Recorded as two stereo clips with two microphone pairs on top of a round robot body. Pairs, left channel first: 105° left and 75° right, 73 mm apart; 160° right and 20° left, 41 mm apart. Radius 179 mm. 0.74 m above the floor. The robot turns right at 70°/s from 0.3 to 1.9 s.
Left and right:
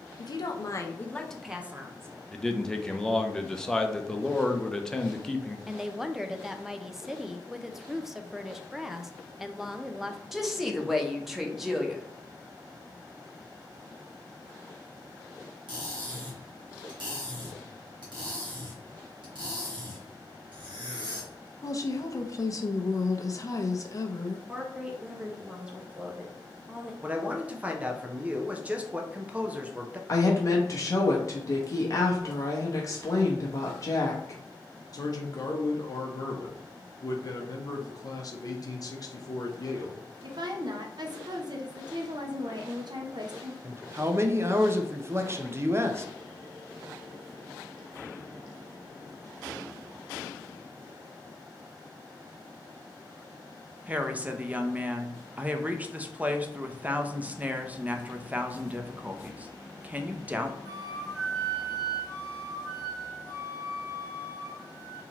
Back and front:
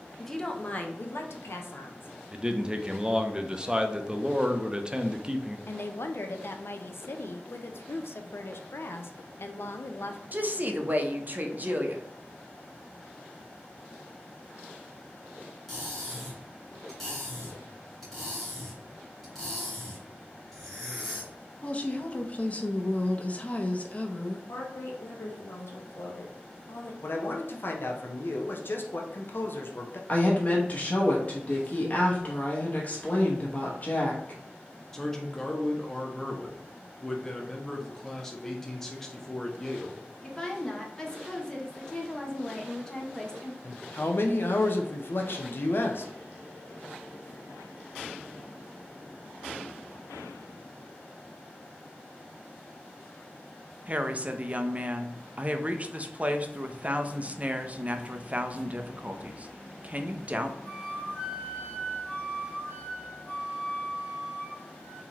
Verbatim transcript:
If you don't mind, we'd like to pass on. It didn't take him long to decide that the Lord would attend to keeping. And they wondered at that mighty city with its roofs of burnished brass and long and lofty. Just see the way you treat Julia. Well, she held her place in the world as high as ever. Our great rivers mountain floated. What I wanted to find out from you was just what composers were. I had meant to show it to Dickie after I had explained about Jack. Sergeant Garwood R. Garwood, who had been a member of the class of eighteen sixty-four at Yale. If I am not, I suppose it is the tantalizing way in which I am placed him. How many hours of reflection do you ask? Harry, said the young man, I have reached this place through a thousand snares and after a thousand difficulties. Can you doubt me?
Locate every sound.
0.2 s a woman speaking: 115° left, 0.9 m; by 2.2 s 135° right, 0.9 m
2.3 s a man speaking: 35° left, 0.8 m
5.7 s a woman speaking: 165° right, 0.6 m
10.3 s a woman speaking: 15° left, 0.9 m
15.7 s cutlery clinking: 70° right, 2 m
21.6 s a woman speaking: 140° left, 0.8 m
24.5 s a woman speaking: 155° right, 1.2 m
27.0 s a man speaking: 145° right, 0.9 m
30.1 s a woman speaking: 145° left, 1.0 m
34.9 s a man speaking: 115° left, 0.8 m
40.2 s a woman speaking: 75° right, 0.8 m
43.6 s a man speaking: 130° right, 0.7 m
53.9 s a woman speaking: 5° right, 0.7 m
60.6 s a flute: 95° right, 1.8 m